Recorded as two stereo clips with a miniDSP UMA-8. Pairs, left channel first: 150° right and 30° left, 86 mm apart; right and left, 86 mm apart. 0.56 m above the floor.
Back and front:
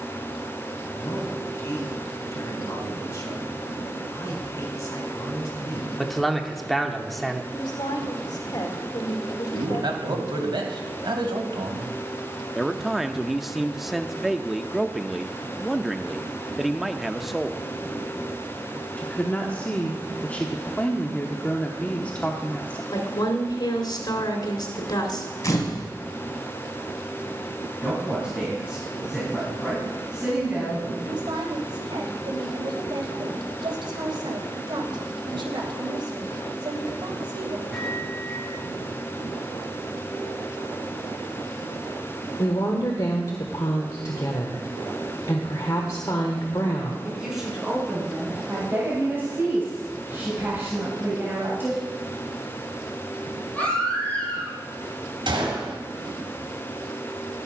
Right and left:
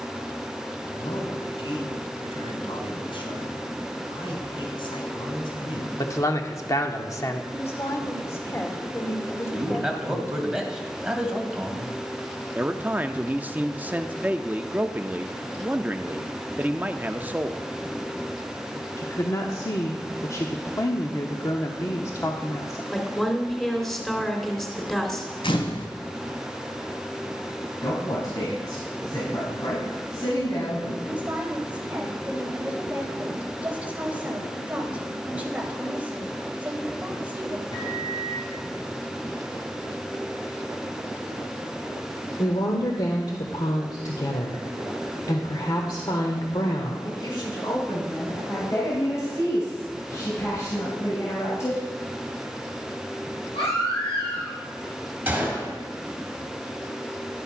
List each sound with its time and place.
0.9 s a man speaking: 95° right, 3.5 m
6.0 s a man speaking: 60° right, 1.2 m
7.5 s a woman speaking: 140° right, 1.8 m
9.5 s a man speaking: 5° left, 2.5 m
12.6 s a man speaking: 115° left, 0.6 m
19.0 s a woman speaking: 90° right, 1.1 m
22.9 s a woman speaking: 175° right, 2.5 m
25.4 s a camera shutter: 100° right, 2 m
27.8 s a man speaking: 50° right, 5.5 m
31.1 s a woman speaking: 20° left, 3 m
37.7 s a microwave: 60° right, 3 m
42.4 s a woman speaking: 110° right, 1.5 m
47.0 s a woman speaking: 55° right, 6.5 m
48.5 s a woman speaking: 35° right, 4 m
53.5 s a baby crying: 80° right, 7.5 m
55.3 s a gunshot: 20° left, 3.5 m